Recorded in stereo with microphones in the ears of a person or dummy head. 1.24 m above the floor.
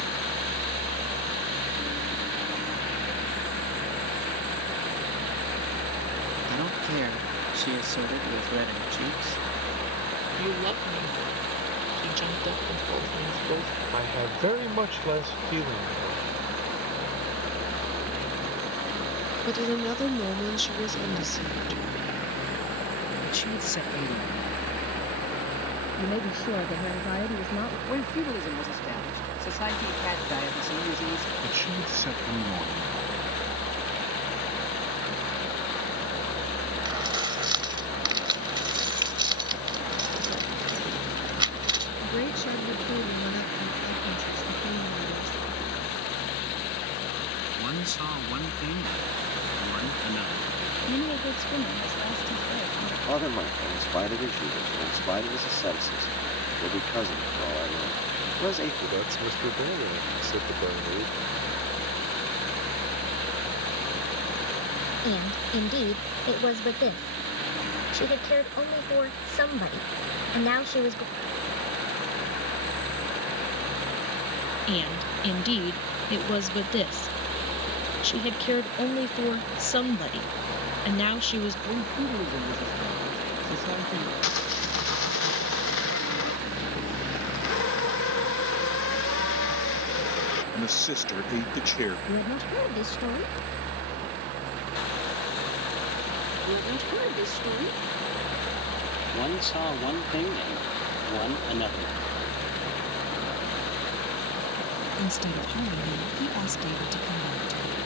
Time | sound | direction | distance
6.5 | a man speaking | 55° right (ahead or behind) | ?
10.4 | a woman speaking | 45° right (ahead or behind) | ?
13.9 | a man speaking | 30° right (ahead or behind) | ?
19.5 | a woman speaking | centre (ahead or behind) | ?
23.2 | a man speaking | 40° left (ahead or behind) | ?
26.0 | a woman speaking | 20° left (ahead or behind) | ?
27.9 | a man speaking | 15° left (ahead or behind) | ?
31.4 | a man speaking | 15° right (ahead or behind) | ?
36.9 | keys jangling | 20° right (ahead or behind) | ?
42.0 | a woman speaking | 65° left (ahead or behind) | ?
47.5 | a man speaking | 85° left | ?
50.9 | a woman speaking | 40° left (ahead or behind) | ?
53.1 | a man speaking | 10° left (ahead or behind) | ?
58.8 | a man speaking | 50° right (ahead or behind) | ?
65.0 | a woman speaking | 65° left (ahead or behind) | ?
74.7 | a woman speaking | 30° left (ahead or behind) | ?
81.7 | a man speaking | 30° right (ahead or behind) | ?
84.2 | sawing | 65° left (ahead or behind) | ?
90.5 | a man speaking | 15° left (ahead or behind) | ?
92.1 | a woman speaking | 75° left (ahead or behind) | ?
96.5 | a woman speaking | 80° right | ?
99.1 | a man speaking | 30° left (ahead or behind) | ?
105.0 | a woman speaking | 80° left | ?